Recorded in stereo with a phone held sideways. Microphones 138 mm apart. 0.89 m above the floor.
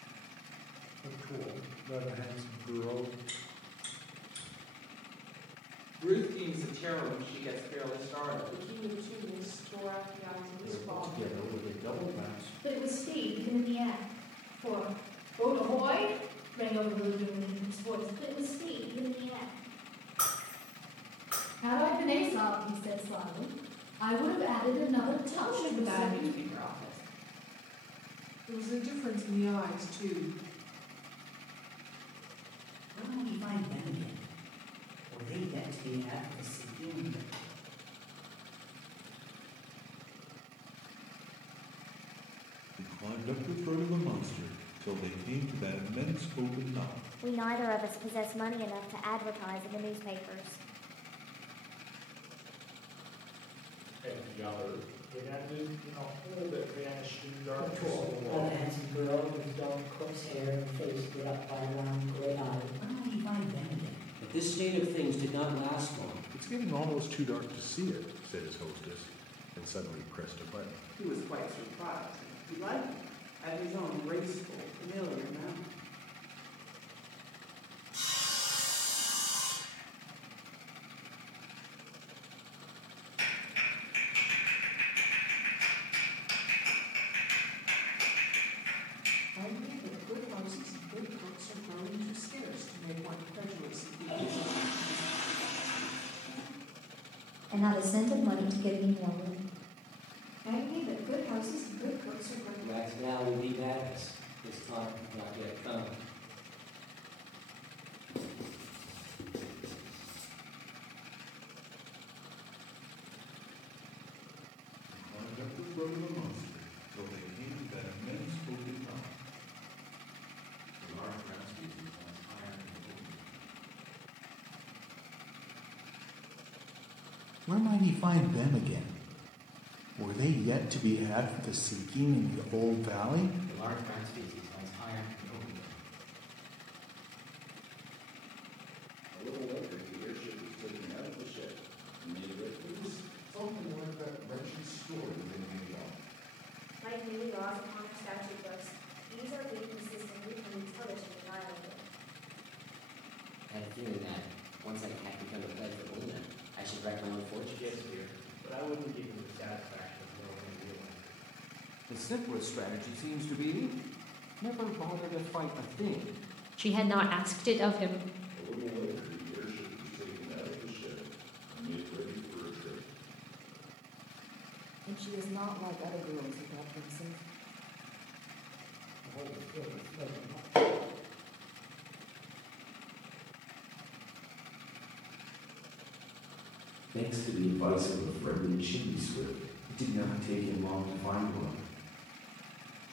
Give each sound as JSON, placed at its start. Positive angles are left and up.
{"t": 1.0, "sound": "a man speaking", "side_deg": 15, "distance_m": 1.5}
{"t": 3.3, "sound": "chewing", "side_deg": 60, "distance_m": 3.5}
{"t": 6.0, "sound": "a woman speaking", "side_deg": 20, "distance_m": 1.9}
{"t": 8.5, "sound": "a woman speaking", "side_deg": -40, "distance_m": 2.5}
{"t": 10.6, "sound": "a man speaking", "side_deg": 40, "distance_m": 1.2}
{"t": 12.6, "sound": "a woman speaking", "side_deg": 50, "distance_m": 1.8}
{"t": 18.2, "sound": "a woman speaking", "side_deg": -45, "distance_m": 2.5}
{"t": 20.2, "sound": "breaking glass", "side_deg": -5, "distance_m": 4.0}
{"t": 21.6, "sound": "a woman speaking", "side_deg": 65, "distance_m": 1.5}
{"t": 25.3, "sound": "a woman speaking", "side_deg": -45, "distance_m": 1.2}
{"t": 28.5, "sound": "a woman speaking", "side_deg": 0, "distance_m": 1.7}
{"t": 32.9, "sound": "a man speaking", "side_deg": -30, "distance_m": 4.0}
{"t": 37.3, "sound": "tapping", "side_deg": 65, "distance_m": 2.5}
{"t": 42.8, "sound": "a man speaking", "side_deg": -50, "distance_m": 0.8}
{"t": 47.2, "sound": "a woman speaking", "side_deg": 15, "distance_m": 0.6}
{"t": 54.0, "sound": "a man speaking", "side_deg": 0, "distance_m": 3.5}
{"t": 57.6, "sound": "a man speaking", "side_deg": 40, "distance_m": 2.0}
{"t": 62.8, "sound": "a man speaking", "side_deg": 35, "distance_m": 3.0}
{"t": 64.2, "sound": "a man speaking", "side_deg": 60, "distance_m": 1.1}
{"t": 66.3, "sound": "a man speaking", "side_deg": 10, "distance_m": 0.6}
{"t": 71.0, "sound": "a woman speaking", "side_deg": 20, "distance_m": 3.0}
{"t": 77.9, "sound": "sawing", "side_deg": -50, "distance_m": 3.0}
{"t": 83.2, "sound": "a clap", "side_deg": -40, "distance_m": 3.5}
{"t": 89.3, "sound": "a woman speaking", "side_deg": -40, "distance_m": 1.5}
{"t": 94.0, "sound": "a toilet flushing", "side_deg": 50, "distance_m": 0.7}
{"t": 97.5, "sound": "a woman speaking", "side_deg": -30, "distance_m": 1.3}
{"t": 100.4, "sound": "a woman speaking", "side_deg": 80, "distance_m": 2.5}
{"t": 102.6, "sound": "a man speaking", "side_deg": -55, "distance_m": 1.7}
{"t": 108.1, "sound": "writing", "side_deg": 60, "distance_m": 0.9}
{"t": 114.9, "sound": "a man speaking", "side_deg": 50, "distance_m": 1.9}
{"t": 120.8, "sound": "a man speaking", "side_deg": -40, "distance_m": 3.5}
{"t": 127.5, "sound": "a man speaking", "side_deg": -35, "distance_m": 0.6}
{"t": 133.5, "sound": "a man speaking", "side_deg": 55, "distance_m": 1.9}
{"t": 139.1, "sound": "a man speaking", "side_deg": 30, "distance_m": 1.3}
{"t": 142.6, "sound": "a man speaking", "side_deg": -30, "distance_m": 3.0}
{"t": 146.8, "sound": "a woman speaking", "side_deg": 0, "distance_m": 3.5}
{"t": 153.5, "sound": "a man speaking", "side_deg": -30, "distance_m": 1.2}
{"t": 157.6, "sound": "a man speaking", "side_deg": 65, "distance_m": 3.0}
{"t": 161.9, "sound": "a man speaking", "side_deg": 25, "distance_m": 0.9}
{"t": 166.6, "sound": "a woman speaking", "side_deg": -5, "distance_m": 0.6}
{"t": 168.4, "sound": "a man speaking", "side_deg": -45, "distance_m": 3.0}
{"t": 174.9, "sound": "a woman speaking", "side_deg": -45, "distance_m": 0.7}
{"t": 179.0, "sound": "a man speaking", "side_deg": -10, "distance_m": 2.5}
{"t": 180.6, "sound": "hammering", "side_deg": -15, "distance_m": 1.1}
{"t": 186.9, "sound": "a man speaking", "side_deg": 70, "distance_m": 1.7}